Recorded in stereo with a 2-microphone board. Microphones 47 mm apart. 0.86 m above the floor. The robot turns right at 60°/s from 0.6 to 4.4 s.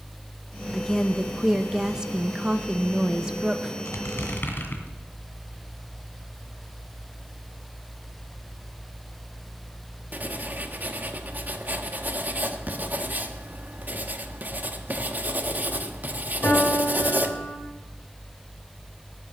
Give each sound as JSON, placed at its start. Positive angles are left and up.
{"t": 0.7, "sound": "a woman speaking", "side_deg": 10, "distance_m": 0.7}
{"t": 3.9, "sound": "a squeak", "azimuth_deg": 95, "distance_m": 2.0}
{"t": 10.1, "sound": "writing", "side_deg": -40, "distance_m": 1.2}
{"t": 16.4, "sound": "a piano", "side_deg": 60, "distance_m": 5.0}